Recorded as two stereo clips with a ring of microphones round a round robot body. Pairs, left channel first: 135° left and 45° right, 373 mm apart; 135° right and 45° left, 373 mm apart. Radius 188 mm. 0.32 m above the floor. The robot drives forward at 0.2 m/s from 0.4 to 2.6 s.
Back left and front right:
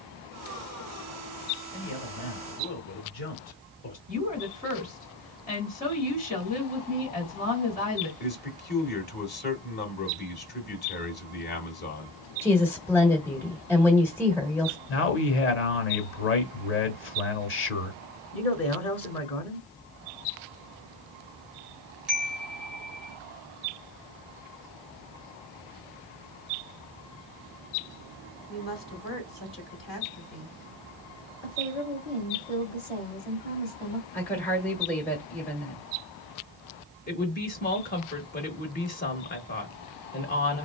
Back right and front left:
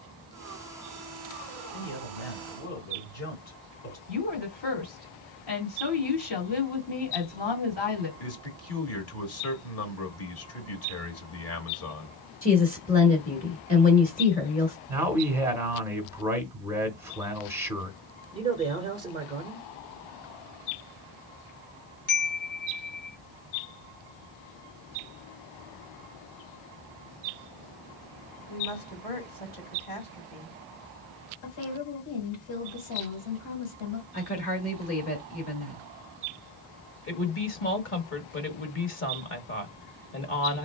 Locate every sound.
1.7 s a man speaking: straight behind, 1.2 m
4.1 s a woman speaking: 160° right, 2 m
8.2 s a man speaking: 170° right, 1.3 m
12.4 s a woman speaking: 150° right, 1.3 m
14.9 s a man speaking: 125° left, 1.0 m
18.3 s a man speaking: 100° left, 1.5 m
22.1 s a chime: 135° right, 2 m
28.5 s a woman speaking: 175° left, 1.8 m
31.4 s a woman speaking: 140° right, 1.9 m
34.1 s a woman speaking: 140° right, 1.7 m
37.1 s a woman speaking: 170° right, 1.0 m